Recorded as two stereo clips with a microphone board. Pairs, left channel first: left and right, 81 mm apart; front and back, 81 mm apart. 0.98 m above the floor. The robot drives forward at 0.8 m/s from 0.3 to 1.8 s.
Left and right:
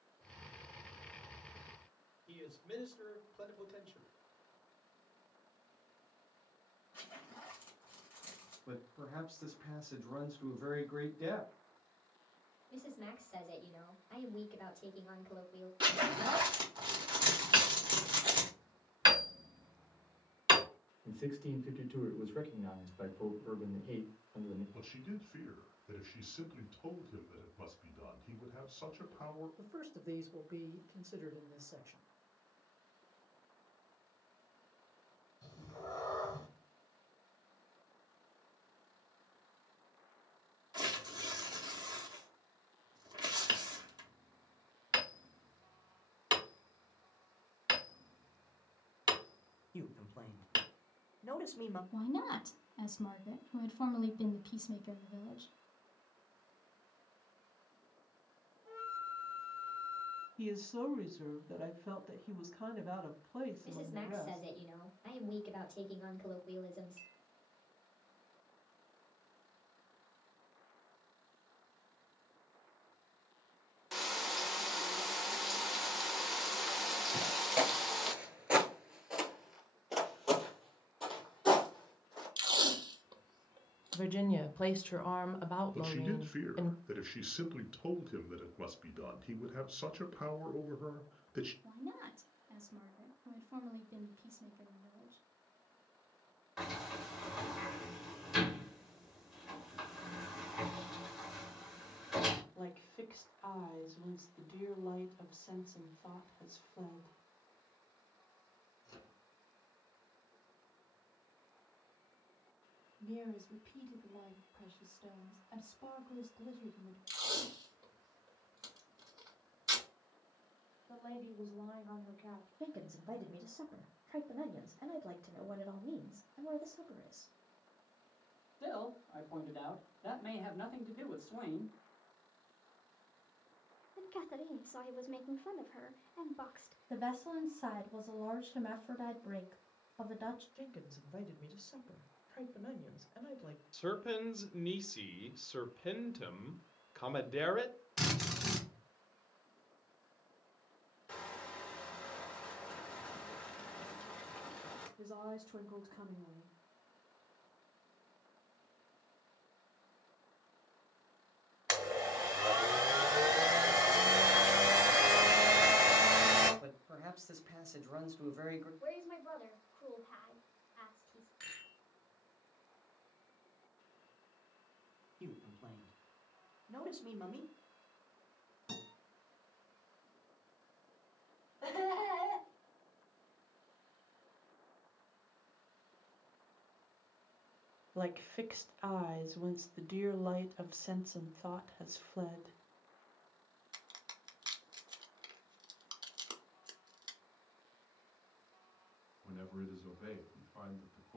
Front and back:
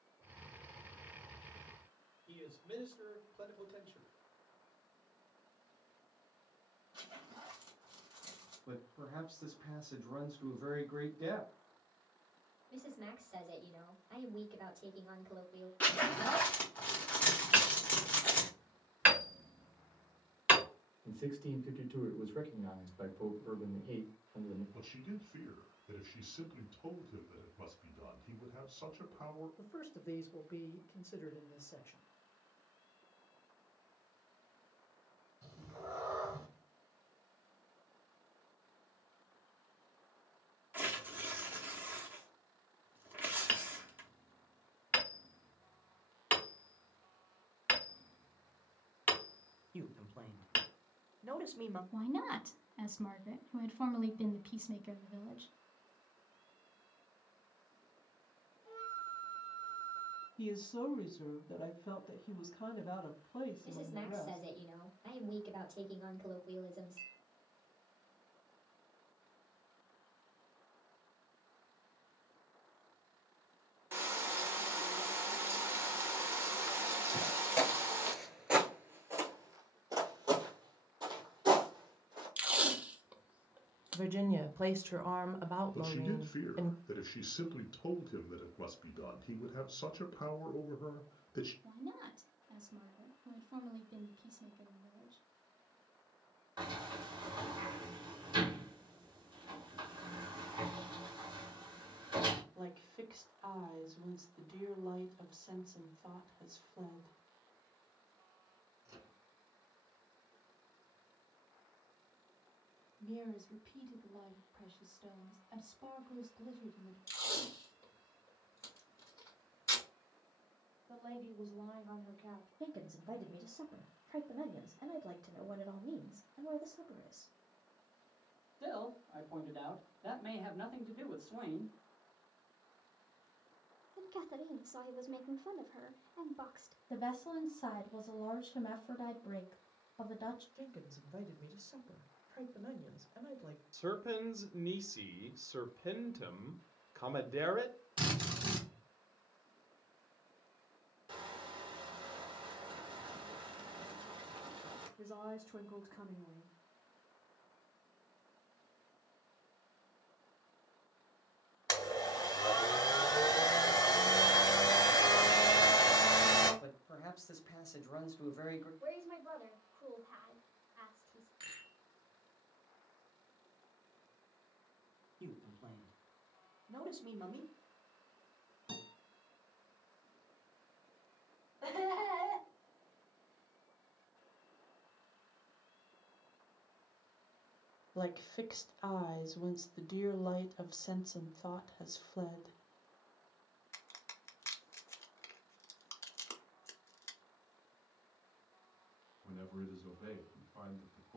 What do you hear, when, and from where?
2.3 s a man speaking: 175° right, 2.0 m
6.9 s a zipper: 155° left, 2.0 m
8.7 s a man speaking: 170° right, 1.2 m
12.7 s a woman speaking: 170° left, 2.5 m
15.8 s a zipper: 70° right, 1.1 m
17.5 s hammering: 105° right, 1.6 m
21.0 s a man speaking: 175° left, 2 m
24.7 s a man speaking: 175° left, 2.5 m
29.6 s a man speaking: 50° right, 0.7 m
35.4 s a cat meowing: 135° left, 1.3 m
40.7 s tearing paper: 115° right, 0.7 m
43.5 s hammering: 70° right, 0.9 m
49.7 s a man speaking: 125° left, 0.5 m
51.9 s a woman speaking: 110° left, 0.7 m
58.6 s a flute: 40° right, 1.6 m
60.4 s a woman speaking: 25° right, 0.8 m
63.6 s a woman speaking: 170° left, 2.5 m
67.0 s a clink: 175° left, 2.5 m
73.9 s frying: 175° right, 0.8 m
77.1 s footsteps: 30° right, 1.1 m; by 82.3 s 175° left, 2.5 m
82.4 s tape being pulled: 110° right, 0.5 m
83.9 s a woman speaking: 150° left, 0.6 m
85.7 s a man speaking: 15° right, 0.9 m
91.6 s a woman speaking: 150° right, 0.9 m
96.6 s a sliding door: 175° right, 1.2 m
102.5 s a woman speaking: 160° left, 2 m
108.8 s a microwave: 135° left, 2.5 m
113.0 s a woman speaking: 155° left, 3 m
117.1 s tape being pulled: 50° right, 1.8 m
120.9 s a woman speaking: 155° left, 2 m
122.6 s a woman speaking: 145° right, 0.7 m
128.6 s a man speaking: 155° left, 2.5 m
134.0 s a woman speaking: 160° left, 0.6 m
136.9 s a woman speaking: 15° right, 0.6 m
140.6 s a woman speaking: 165° left, 1.0 m
143.7 s a man speaking: 170° left, 0.6 m
148.0 s a drill: straight behind, 1.2 m
151.1 s crushing: 165° left, 0.8 m
155.0 s a woman speaking: 115° right, 0.6 m
161.7 s a blender: 50° right, 1.8 m
166.6 s a man speaking: 45° right, 0.9 m
168.8 s a woman speaking: 145° left, 0.8 m
171.4 s a rattle: 175° left, 3 m
175.2 s a man speaking: 165° right, 1.1 m
178.7 s a guitar: 170° left, 3 m
181.6 s laughter: 150° left, 2.5 m
187.9 s a woman speaking: 30° right, 0.6 m
193.7 s a crack: 60° right, 0.5 m
199.2 s a man speaking: straight behind, 2.5 m